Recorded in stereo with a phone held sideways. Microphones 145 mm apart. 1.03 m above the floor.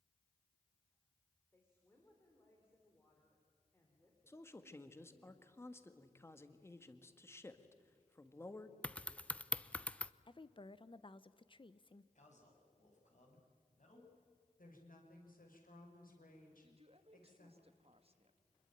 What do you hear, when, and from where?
1.5 s a woman speaking: 15° left (ahead or behind), 4 m
4.3 s a man speaking: 15° left (ahead or behind), 1.6 m
8.8 s typing on a keyboard: 10° left (ahead or behind), 0.6 m
10.3 s a woman speaking: 35° left (ahead or behind), 0.8 m
12.2 s a man speaking: 55° left (ahead or behind), 7 m
14.6 s a woman speaking: 75° left (ahead or behind), 6 m
16.6 s a woman speaking: 45° right (ahead or behind), 1.7 m